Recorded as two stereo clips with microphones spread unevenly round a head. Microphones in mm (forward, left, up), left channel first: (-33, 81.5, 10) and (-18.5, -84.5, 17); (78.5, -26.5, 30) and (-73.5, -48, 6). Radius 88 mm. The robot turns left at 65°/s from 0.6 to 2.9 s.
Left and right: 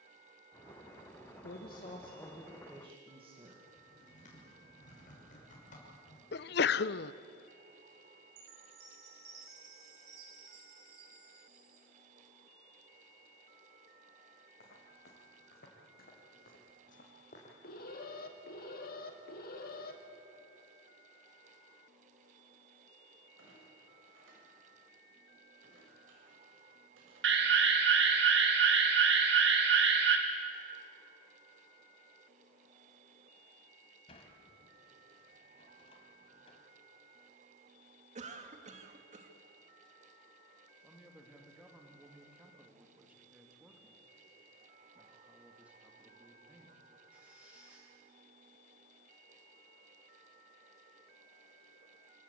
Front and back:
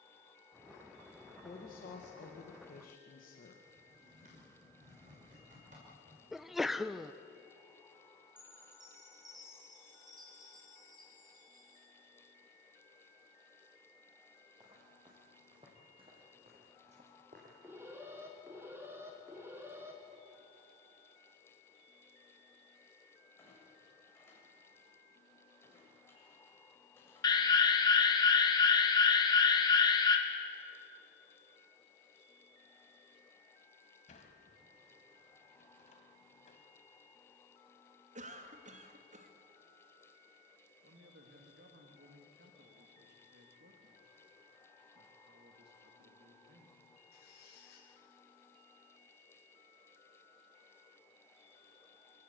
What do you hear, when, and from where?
1.4 s a woman speaking: 70° left, 2 m; by 3.6 s 25° right, 2 m
3.7 s typing on a keyboard: 135° left, 6.5 m
6.3 s a sneeze: 95° left, 0.5 m
8.4 s a chime: 105° right, 6 m
14.6 s footsteps: 115° left, 6 m; by 17.5 s 140° left, 3.5 m
17.6 s an alarm: 115° left, 2 m
23.4 s a clunk: 65° right, 7.5 m
27.2 s an alarm: 55° right, 2.5 m
34.1 s a sliding door: 40° left, 2 m
38.1 s a cough: 130° right, 2.5 m
40.8 s a man speaking: 165° right, 2 m
47.1 s a squeak: straight ahead, 7 m